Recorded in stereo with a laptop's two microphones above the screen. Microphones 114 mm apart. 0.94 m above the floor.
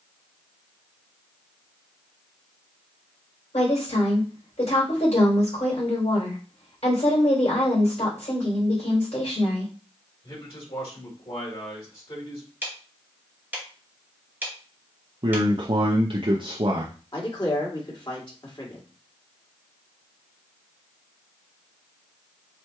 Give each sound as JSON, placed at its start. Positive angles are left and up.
{"t": 3.5, "sound": "a woman speaking", "side_deg": 65, "distance_m": 3.5}
{"t": 10.2, "sound": "a man speaking", "side_deg": 50, "distance_m": 4.0}
{"t": 12.6, "sound": "ticking", "side_deg": -15, "distance_m": 0.9}
{"t": 15.2, "sound": "a man speaking", "side_deg": -50, "distance_m": 0.6}
{"t": 17.1, "sound": "a man speaking", "side_deg": 45, "distance_m": 2.5}